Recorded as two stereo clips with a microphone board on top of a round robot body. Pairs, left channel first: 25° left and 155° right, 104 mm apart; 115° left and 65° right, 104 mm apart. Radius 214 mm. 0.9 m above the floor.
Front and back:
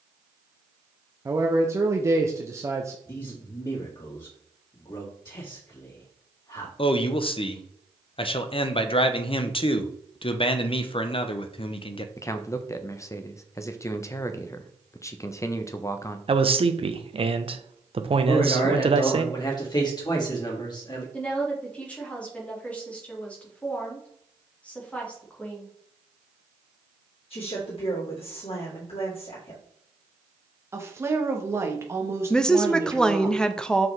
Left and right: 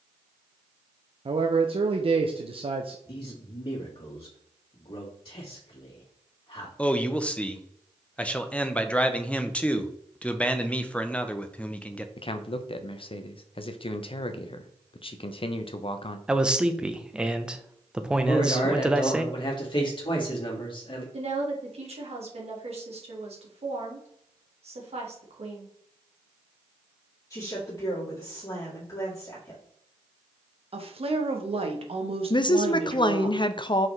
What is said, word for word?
However, it's early days to decide. These miracles grotesquely Oh, happen. you will see. I shall end by driving him, too, to abandon me for another with whom he can get. The Count looked at Mercedes, as if to interrogate her, but she continued to walk on. I was sleepy, and the point is, Beauregard, what did I say? Abdullah would have to face twice his numbers. At To know that the future husband of her sister was deformed sufficed the queen. She shut the bureau with a slam and glanced at him. A flare of light almost Missus blinded her McLean eye. had called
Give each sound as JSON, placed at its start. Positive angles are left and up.
{"t": 1.2, "sound": "a man speaking", "azimuth_deg": -95, "distance_m": 0.8}
{"t": 3.0, "sound": "a man speaking", "azimuth_deg": 70, "distance_m": 2.5}
{"t": 6.8, "sound": "a man speaking", "azimuth_deg": 35, "distance_m": 0.9}
{"t": 12.2, "sound": "a man speaking", "azimuth_deg": 85, "distance_m": 0.8}
{"t": 16.3, "sound": "a man speaking", "azimuth_deg": -150, "distance_m": 0.9}
{"t": 18.2, "sound": "a man speaking", "azimuth_deg": 70, "distance_m": 2.0}
{"t": 21.1, "sound": "a woman speaking", "azimuth_deg": -55, "distance_m": 2.0}
{"t": 27.3, "sound": "a woman speaking", "azimuth_deg": 55, "distance_m": 2.0}
{"t": 30.7, "sound": "a woman speaking", "azimuth_deg": -90, "distance_m": 1.3}
{"t": 32.3, "sound": "a woman speaking", "azimuth_deg": 105, "distance_m": 0.8}